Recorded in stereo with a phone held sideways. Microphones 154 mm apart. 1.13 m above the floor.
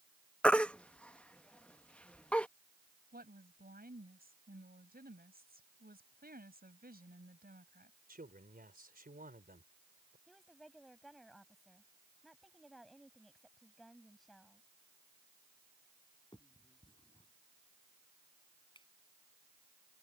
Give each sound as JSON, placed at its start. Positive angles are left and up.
{"t": 0.4, "sound": "a baby crying", "side_deg": 5}
{"t": 3.1, "sound": "a woman speaking", "side_deg": -80}
{"t": 8.1, "sound": "a man speaking", "side_deg": -75}
{"t": 10.3, "sound": "a woman speaking", "side_deg": 0}
{"t": 16.3, "sound": "a finger snap", "side_deg": 35}